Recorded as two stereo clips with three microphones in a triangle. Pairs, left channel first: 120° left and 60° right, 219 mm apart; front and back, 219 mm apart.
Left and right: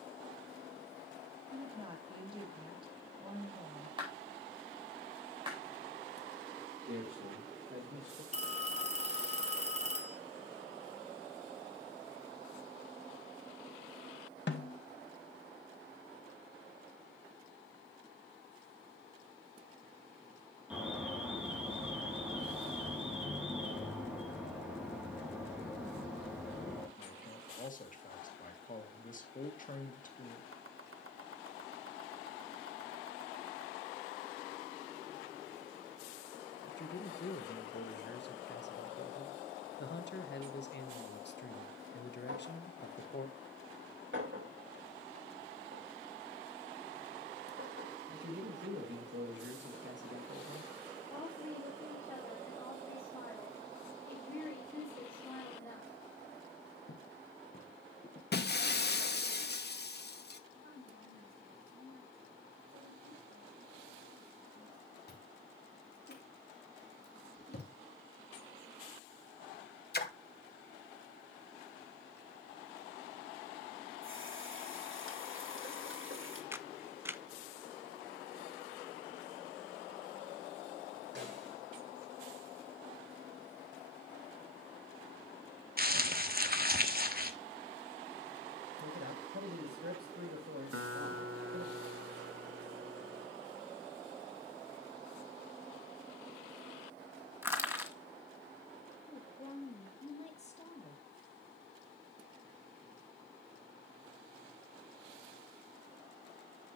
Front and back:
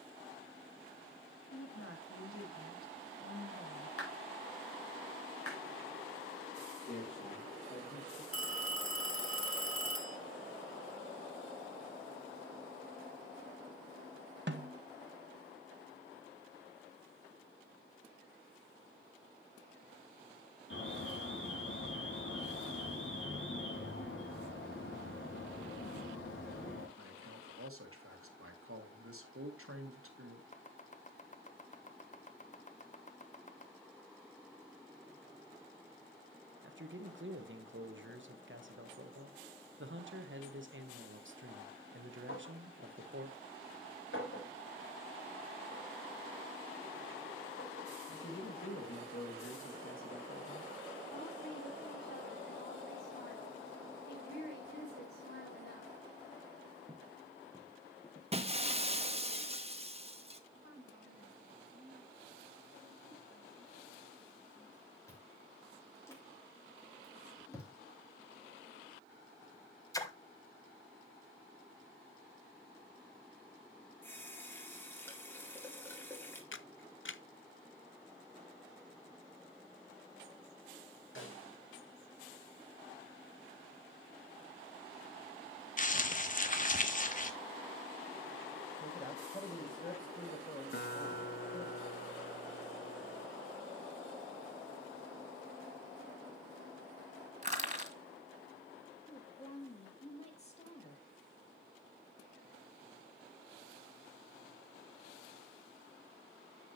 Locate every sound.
1.5 s a woman speaking: 5° left, 2.5 m
4.0 s a clap: 10° left, 5 m
6.9 s a man speaking: 30° right, 1.9 m
8.3 s a phone ringing: straight ahead, 1.8 m
14.5 s a snare drum: 150° left, 1.2 m
20.7 s an alarm: 25° left, 5 m
27.0 s a man speaking: 170° left, 1.8 m
30.5 s chopping: 55° right, 0.8 m
36.6 s a man speaking: 155° left, 1.2 m
42.3 s a clink: 25° right, 6.5 m
48.1 s a man speaking: 25° right, 2 m
51.1 s a woman speaking: 45° left, 4.5 m
56.9 s footsteps: 90° left, 3 m; by 59.0 s 35° left, 3 m
58.3 s breaking glass: 130° left, 0.9 m
60.5 s a woman speaking: 30° right, 6.5 m
65.1 s chewing: 75° left, 3 m
69.9 s a splash: 75° left, 1.1 m
74.0 s a running tap: 80° right, 2 m
76.5 s a camera shutter: 20° left, 0.6 m
81.2 s a snare drum: 25° right, 7 m
85.8 s crumpling: 35° right, 1.0 m
88.8 s a man speaking: 50° right, 6 m
90.7 s a guitar: 45° right, 0.8 m
97.4 s crushing: 135° right, 1.8 m
99.1 s a woman speaking: 60° left, 2.5 m